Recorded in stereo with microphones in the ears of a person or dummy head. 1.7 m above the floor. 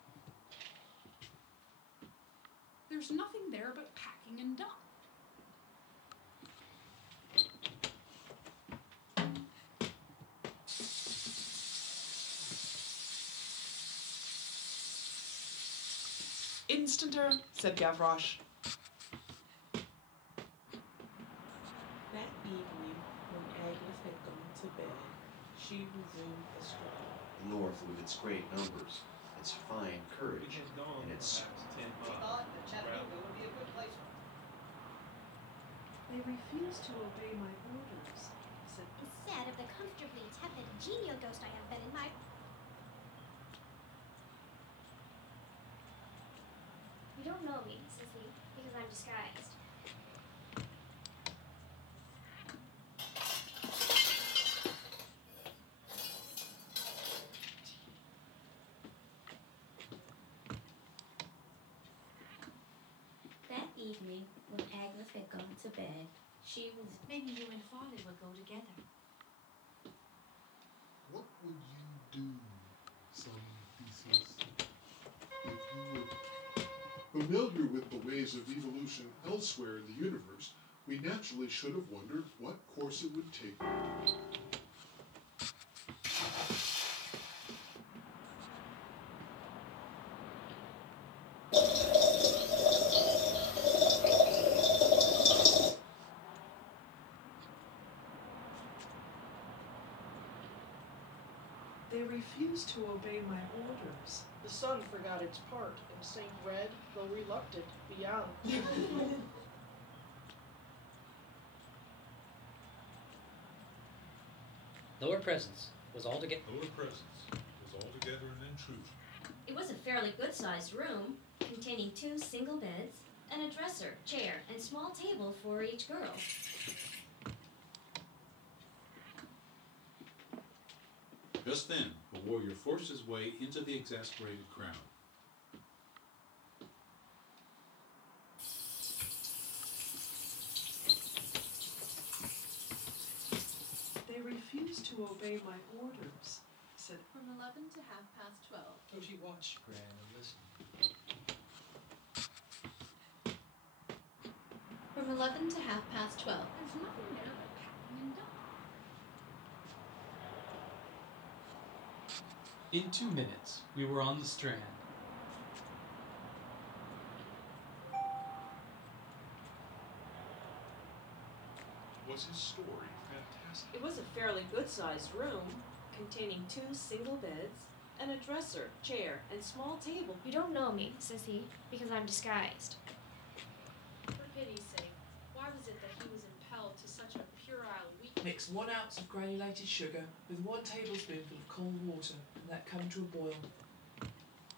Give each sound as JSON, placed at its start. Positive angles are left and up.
{"t": 2.9, "sound": "a woman speaking", "side_deg": 50, "distance_m": 0.6}
{"t": 9.2, "sound": "a snare drum", "side_deg": 25, "distance_m": 1.4}
{"t": 10.7, "sound": "frying", "side_deg": -25, "distance_m": 1.2}
{"t": 16.7, "sound": "a woman speaking", "side_deg": 75, "distance_m": 0.6}
{"t": 22.1, "sound": "a woman speaking", "side_deg": 45, "distance_m": 0.6}
{"t": 27.4, "sound": "a man speaking", "side_deg": 30, "distance_m": 1.3}
{"t": 30.4, "sound": "a man speaking", "side_deg": -25, "distance_m": 1.3}
{"t": 32.0, "sound": "a man speaking", "side_deg": -25, "distance_m": 1.1}
{"t": 36.1, "sound": "a woman speaking", "side_deg": 20, "distance_m": 0.5}
{"t": 39.0, "sound": "a woman speaking", "side_deg": 60, "distance_m": 0.6}
{"t": 47.2, "sound": "a woman speaking", "side_deg": -35, "distance_m": 0.8}
{"t": 53.0, "sound": "dishes clattering", "side_deg": 30, "distance_m": 1.8}
{"t": 57.6, "sound": "whispering", "side_deg": 5, "distance_m": 1.5}
{"t": 63.5, "sound": "a woman speaking", "side_deg": -40, "distance_m": 0.7}
{"t": 67.1, "sound": "a woman speaking", "side_deg": 5, "distance_m": 1.0}
{"t": 71.1, "sound": "a man speaking", "side_deg": 65, "distance_m": 0.9}
{"t": 75.3, "sound": "a violin", "side_deg": -15, "distance_m": 0.8}
{"t": 77.1, "sound": "a man speaking", "side_deg": 15, "distance_m": 1.0}
{"t": 83.6, "sound": "a piano", "side_deg": -5, "distance_m": 0.8}
{"t": 86.0, "sound": "a splash", "side_deg": 40, "distance_m": 1.9}
{"t": 91.5, "sound": "boiling", "side_deg": 35, "distance_m": 1.1}
{"t": 101.9, "sound": "a woman speaking", "side_deg": 65, "distance_m": 1.1}
{"t": 104.4, "sound": "a woman speaking", "side_deg": -20, "distance_m": 0.5}
{"t": 108.4, "sound": "laughter", "side_deg": 30, "distance_m": 1.2}
{"t": 115.0, "sound": "a man speaking", "side_deg": 5, "distance_m": 0.6}
{"t": 116.5, "sound": "a man speaking", "side_deg": 65, "distance_m": 1.0}
{"t": 119.5, "sound": "a woman speaking", "side_deg": 30, "distance_m": 1.2}
{"t": 126.1, "sound": "keys jangling", "side_deg": -10, "distance_m": 1.4}
{"t": 131.4, "sound": "a man speaking", "side_deg": 45, "distance_m": 0.8}
{"t": 138.4, "sound": "a running tap", "side_deg": 20, "distance_m": 1.7}
{"t": 144.1, "sound": "a woman speaking", "side_deg": 35, "distance_m": 1.7}
{"t": 147.1, "sound": "a woman speaking", "side_deg": -45, "distance_m": 0.8}
{"t": 148.9, "sound": "a man speaking", "side_deg": 50, "distance_m": 1.5}
{"t": 155.0, "sound": "a woman speaking", "side_deg": 35, "distance_m": 0.7}
{"t": 156.6, "sound": "a woman speaking", "side_deg": -45, "distance_m": 0.6}
{"t": 162.7, "sound": "a man speaking", "side_deg": -20, "distance_m": 0.8}
{"t": 167.8, "sound": "a ringtone", "side_deg": -5, "distance_m": 0.8}
{"t": 172.1, "sound": "a man speaking", "side_deg": 45, "distance_m": 1.1}
{"t": 173.7, "sound": "a woman speaking", "side_deg": 15, "distance_m": 0.9}
{"t": 180.2, "sound": "a woman speaking", "side_deg": 50, "distance_m": 0.7}
{"t": 184.2, "sound": "a woman speaking", "side_deg": 65, "distance_m": 1.1}
{"t": 188.2, "sound": "a woman speaking", "side_deg": 0, "distance_m": 0.9}